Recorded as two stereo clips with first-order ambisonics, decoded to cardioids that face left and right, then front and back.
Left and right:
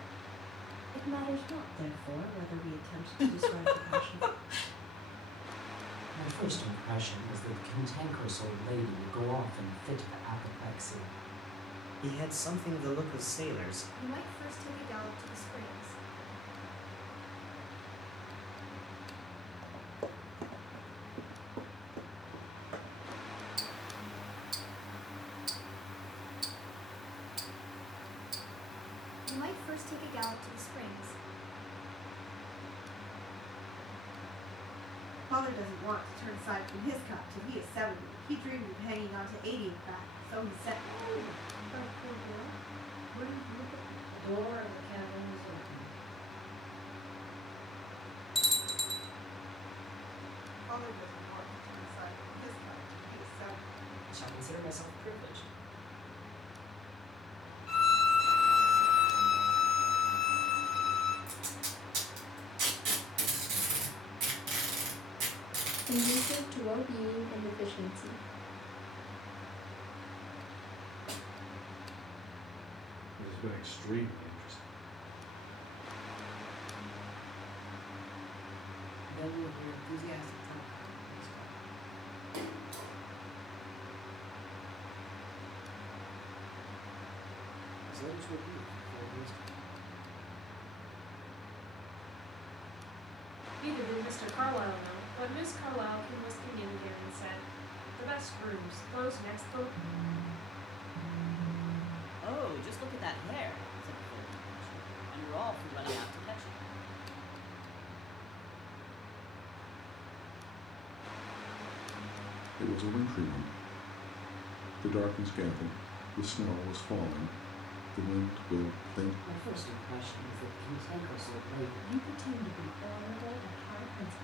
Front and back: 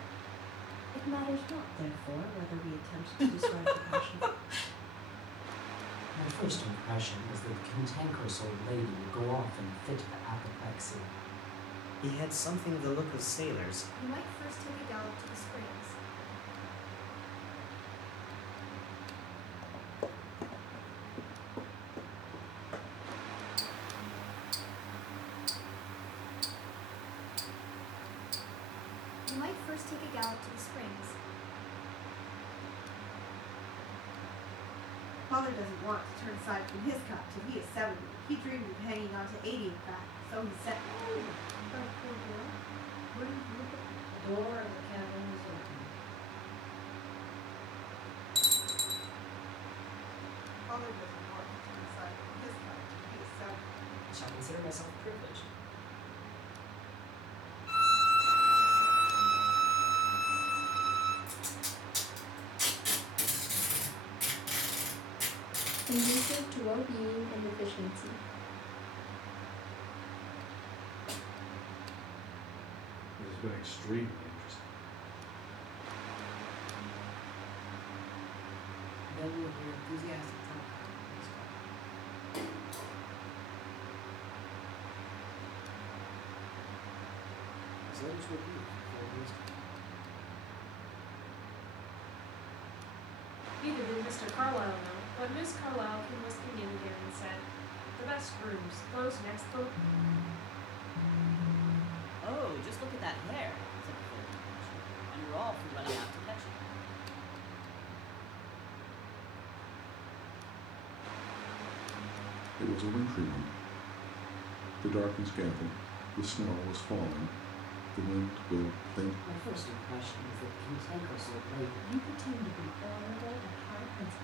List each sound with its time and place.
0.9 s a woman speaking: 130° right, 2 m
3.2 s a giggle: 80° left, 1.1 m
6.2 s a woman speaking: 90° right, 1.9 m
12.0 s a man speaking: 15° right, 1.1 m
14.0 s a woman speaking: 10° right, 1.4 m
19.6 s running footsteps: 10° right, 1.2 m; by 23.2 s 130° right, 2.5 m
23.6 s ticking: 155° right, 0.7 m
29.3 s a woman speaking: 145° right, 1.7 m
35.3 s a woman speaking: 125° right, 3 m
40.8 s a woman speaking: 110° right, 0.7 m
44.1 s a woman speaking: 95° right, 2 m
48.4 s a bell: 175° left, 1.0 m
50.7 s a woman speaking: 105° right, 2.5 m
54.1 s a man speaking: 100° right, 2.5 m
57.7 s a violin: 120° left, 1.1 m
61.3 s tape being pulled: 105° right, 2.5 m
65.9 s a woman speaking: 35° left, 1.0 m
71.1 s a snare drum: 135° right, 1.5 m
73.2 s a man speaking: 110° right, 2 m
79.1 s a man speaking: 115° right, 1.8 m
82.3 s a splash: 85° right, 1.2 m
87.9 s a man speaking: 135° right, 1.0 m
93.6 s a woman speaking: 110° right, 3 m
99.8 s a phone buzzing: 105° right, 2.5 m
102.2 s a man speaking: 105° left, 0.6 m
105.9 s a snare drum: 125° right, 3 m
112.6 s a man speaking: 115° left, 0.7 m
119.2 s a woman speaking: 95° right, 1.4 m
121.8 s a woman speaking: 95° left, 1.6 m